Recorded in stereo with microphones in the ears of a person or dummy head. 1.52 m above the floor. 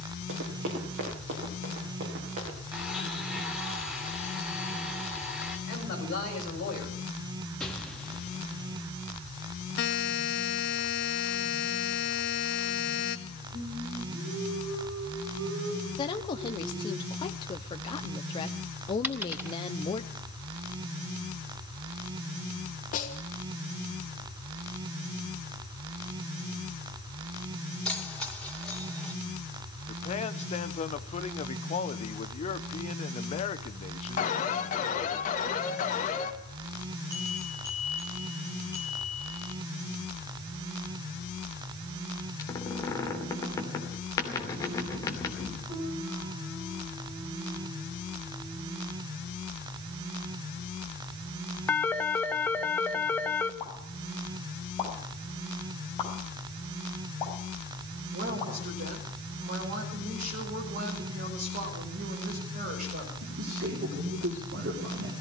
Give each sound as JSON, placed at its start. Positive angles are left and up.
{"t": 0.3, "sound": "running footsteps", "side_deg": -50, "distance_m": 4.0}
{"t": 2.7, "sound": "a blender", "side_deg": 0, "distance_m": 3.0}
{"t": 5.7, "sound": "a man speaking", "side_deg": 55, "distance_m": 8.0}
{"t": 7.6, "sound": "an explosion", "side_deg": 0, "distance_m": 1.5}
{"t": 9.8, "sound": "a buzzer", "side_deg": 65, "distance_m": 1.0}
{"t": 13.5, "sound": "singing", "side_deg": -80, "distance_m": 3.5}
{"t": 16.0, "sound": "a woman speaking", "side_deg": 25, "distance_m": 0.7}
{"t": 19.0, "sound": "a dropped coin", "side_deg": -15, "distance_m": 3.0}
{"t": 22.9, "sound": "a snare drum", "side_deg": 50, "distance_m": 1.6}
{"t": 27.9, "sound": "keys jangling", "side_deg": 5, "distance_m": 2.5}
{"t": 29.9, "sound": "a man speaking", "side_deg": 40, "distance_m": 1.0}
{"t": 34.2, "sound": "an alarm", "side_deg": 45, "distance_m": 1.7}
{"t": 37.1, "sound": "a bell", "side_deg": -10, "distance_m": 9.0}
{"t": 42.4, "sound": "a squeak", "side_deg": 25, "distance_m": 2.5}
{"t": 45.7, "sound": "a piano", "side_deg": -25, "distance_m": 7.0}
{"t": 51.7, "sound": "a phone ringing", "side_deg": 15, "distance_m": 0.8}
{"t": 53.6, "sound": "a pop", "side_deg": 30, "distance_m": 6.0}
{"t": 58.1, "sound": "a woman speaking", "side_deg": -45, "distance_m": 5.5}
{"t": 63.2, "sound": "a man speaking", "side_deg": -55, "distance_m": 4.5}